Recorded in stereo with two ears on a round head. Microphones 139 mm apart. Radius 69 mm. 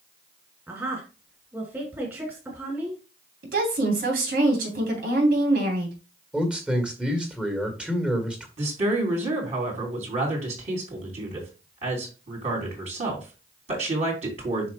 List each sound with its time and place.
0.7 s a woman speaking: 15° right (ahead or behind), 2.5 m
3.4 s a woman speaking: 65° right (ahead or behind), 3 m
6.3 s a man speaking: 5° right (ahead or behind), 1.8 m
8.6 s a woman speaking: 50° right (ahead or behind), 3.5 m